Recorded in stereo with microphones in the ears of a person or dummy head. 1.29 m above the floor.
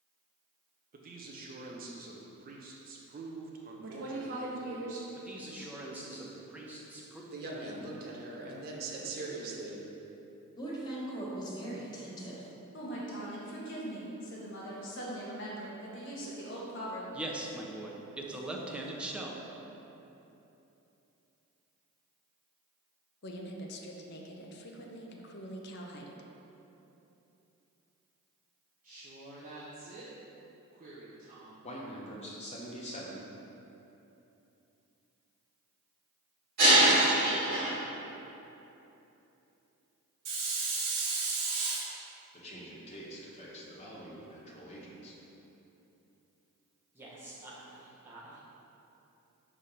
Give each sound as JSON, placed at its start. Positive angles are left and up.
{"t": 0.9, "sound": "a man speaking", "side_deg": -45, "distance_m": 0.7}
{"t": 3.8, "sound": "a woman speaking", "side_deg": -65, "distance_m": 0.8}
{"t": 5.2, "sound": "a man speaking", "side_deg": -10, "distance_m": 0.8}
{"t": 7.3, "sound": "a woman speaking", "side_deg": -55, "distance_m": 1.2}
{"t": 10.6, "sound": "a woman speaking", "side_deg": 25, "distance_m": 1.5}
{"t": 12.7, "sound": "a woman speaking", "side_deg": 55, "distance_m": 1.2}
{"t": 17.1, "sound": "a man speaking", "side_deg": -5, "distance_m": 0.7}
{"t": 23.2, "sound": "a woman speaking", "side_deg": 50, "distance_m": 0.7}
{"t": 28.8, "sound": "a woman speaking", "side_deg": -45, "distance_m": 1.0}
{"t": 31.6, "sound": "a man speaking", "side_deg": 30, "distance_m": 0.7}
{"t": 36.6, "sound": "breaking glass", "side_deg": -50, "distance_m": 2.0}
{"t": 40.2, "sound": "a hiss", "side_deg": -80, "distance_m": 1.9}
{"t": 42.3, "sound": "a man speaking", "side_deg": 35, "distance_m": 1.1}
{"t": 46.9, "sound": "a man speaking", "side_deg": -15, "distance_m": 1.1}